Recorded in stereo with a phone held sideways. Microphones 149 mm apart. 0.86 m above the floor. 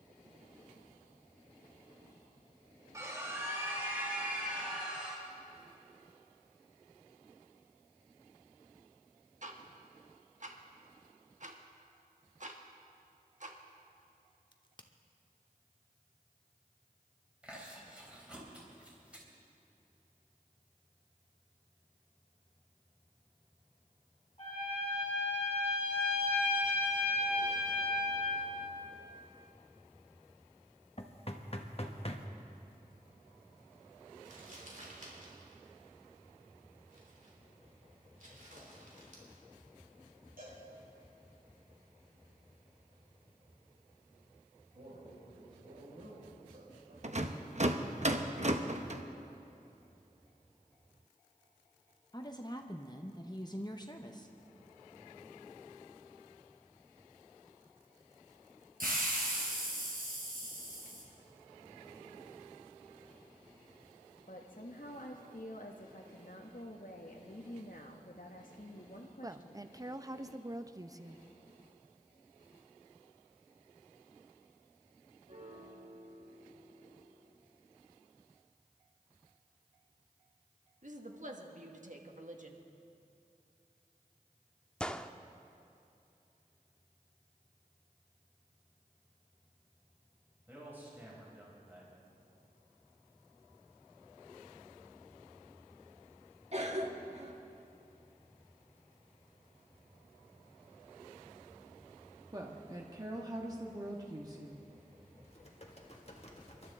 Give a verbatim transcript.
How does it happen, then, that he is in your service? But somehow I feel as if I cannot go away and leave you now without asking you one question. Well, Aunt Carol, how does the world use you? This is the pleasant view to take of religion. They all stammer, don't they? Well, Aunt Carol, how does the world use you?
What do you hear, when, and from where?
2.9 s a scream: 20° right (ahead or behind), 2.5 m; by 5.2 s 10° right (ahead or behind), 5.5 m
9.4 s ticking: 55° right (ahead or behind), 1.2 m
14.5 s a crack: 30° left (ahead or behind), 0.8 m
17.4 s chewing: 10° right (ahead or behind), 3.5 m
24.4 s a trumpet: 40° left (ahead or behind), 4 m
31.0 s knocking: 45° left (ahead or behind), 1.0 m
34.2 s crumpling: 60° right (ahead or behind), 3 m
40.4 s a cowbell: 75° right (ahead or behind), 7 m
44.7 s a man speaking: 70° right (ahead or behind), 4.5 m
47.0 s a rattle: 50° right (ahead or behind), 0.8 m
52.1 s a woman speaking: 30° left (ahead or behind), 0.8 m
58.8 s a hiss: 75° right (ahead or behind), 3 m
64.3 s a woman speaking: 70° left (ahead or behind), 0.9 m
69.2 s a woman speaking: 25° right (ahead or behind), 0.6 m
75.3 s a piano: 55° right (ahead or behind), 1.9 m
80.8 s a woman speaking: 55° right (ahead or behind), 1.5 m
84.8 s a gunshot: 5° left (ahead or behind), 0.5 m
90.5 s a man speaking: 15° right (ahead or behind), 5 m
96.5 s a cough: 45° right (ahead or behind), 1.6 m
102.3 s a woman speaking: 25° right (ahead or behind), 1.1 m
105.2 s typing on a keyboard: 45° left (ahead or behind), 1.6 m